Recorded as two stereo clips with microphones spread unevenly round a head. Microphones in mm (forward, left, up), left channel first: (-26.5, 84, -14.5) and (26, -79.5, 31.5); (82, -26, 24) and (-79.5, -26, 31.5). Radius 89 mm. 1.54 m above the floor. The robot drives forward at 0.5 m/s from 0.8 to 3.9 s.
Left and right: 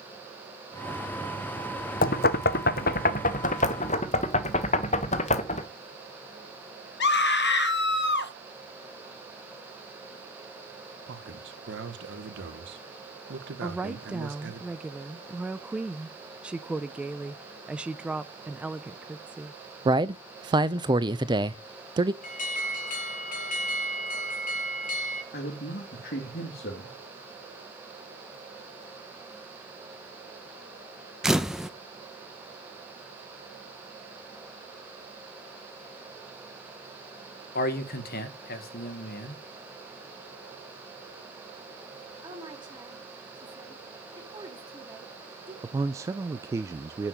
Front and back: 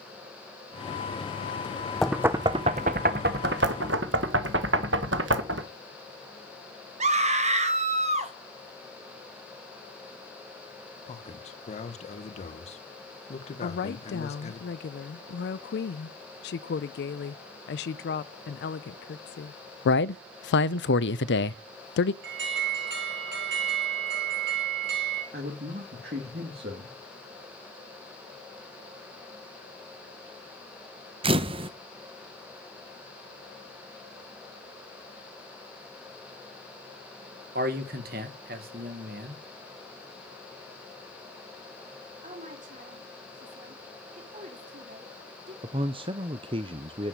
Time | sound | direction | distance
2.0 | knocking | 90° left | 0.5 m
7.0 | a scream | 125° left | 1.8 m
11.1 | a man speaking | 50° right | 1.8 m
13.6 | a woman speaking | straight ahead | 0.6 m
19.9 | a man speaking | 5° right | 0.6 m
22.2 | an alarm | 155° left | 4.5 m
25.3 | a man speaking | 145° left | 2.5 m
31.2 | a camera shutter | 140° right | 0.7 m
37.5 | a man speaking | 140° left | 1.8 m
42.2 | a woman speaking | 140° right | 4.5 m
45.6 | a man speaking | 130° right | 0.5 m